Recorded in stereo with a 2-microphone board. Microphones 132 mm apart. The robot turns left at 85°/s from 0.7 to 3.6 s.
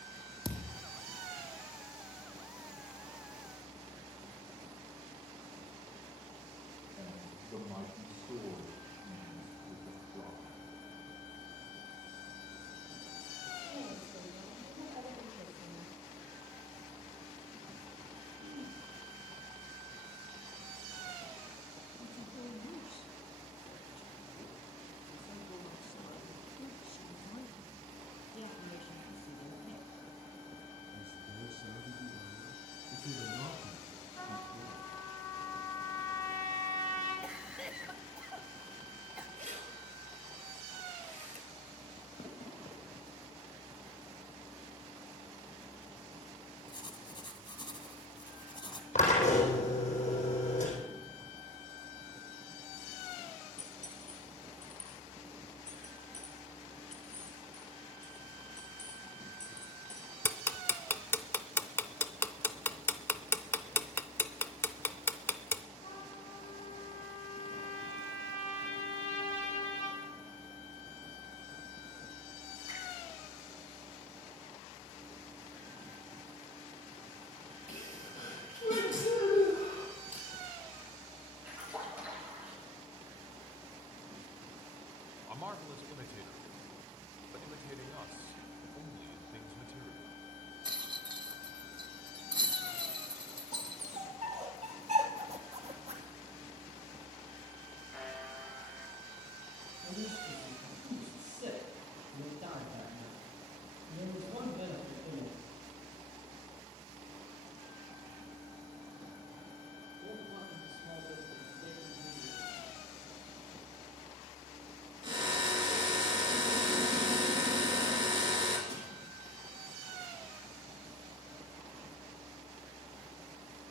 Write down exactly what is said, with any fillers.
The mighty sword sheathed with the cloth. Yes, no other interesting. It's a whole use. It's a whole sword. She's mine. The affirmation preceding the hit. As there sounded the word, if it were not before. A marvelous imitator, but imitating us only in things material. Well, this he was sick and he died that night. And there was one benefit in it. Won't welcome to small business. They can do it.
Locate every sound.
0.5 s a thud: 35° left (ahead or behind), 1.5 m; by 0.8 s 45° left (ahead or behind), 1.5 m
7.0 s a man speaking: 15° right (ahead or behind), 8 m
13.7 s a woman speaking: 75° right (ahead or behind), 8.5 m
18.4 s throat clearing: 70° right (ahead or behind), 4.5 m
22.0 s a man speaking: 45° left (ahead or behind), 2.0 m
28.3 s a man speaking: 60° left (ahead or behind), 3 m
30.9 s a man speaking: 55° right (ahead or behind), 2.5 m
34.2 s a trumpet: 30° left (ahead or behind), 3.5 m
37.2 s a cough: 10° right (ahead or behind), 1.0 m
39.4 s keys jangling: 75° right (ahead or behind), 3 m
42.2 s knocking: 70° left (ahead or behind), 2.5 m
46.7 s writing: 40° left (ahead or behind), 1.9 m
49.0 s a drill: 75° left (ahead or behind), 4 m
53.6 s cutlery clinking: 75° left (ahead or behind), 3 m
60.2 s ticking: 20° left (ahead or behind), 0.5 m
65.8 s a trumpet: 65° left (ahead or behind), 9.5 m
72.7 s a finger snap: 40° right (ahead or behind), 9 m
77.7 s a sneeze: 80° left, 9.5 m
80.1 s cutlery clinking: 70° right (ahead or behind), 3.5 m
81.4 s a splash: 15° right (ahead or behind), 7 m
85.3 s a man speaking: 15° right (ahead or behind), 1.0 m
90.7 s a rattle: 35° right (ahead or behind), 0.6 m
93.5 s a dog barking: 65° right (ahead or behind), 2 m
95.2 s a zipper: 55° right (ahead or behind), 1.9 m
97.9 s a buzzer: centre (ahead or behind), 3 m
99.8 s a man speaking: 75° right (ahead or behind), 6 m
110.0 s a man speaking: 65° right (ahead or behind), 6.5 m
115.0 s a drill: 40° right (ahead or behind), 3.5 m
118.7 s crushing: 60° right (ahead or behind), 9.5 m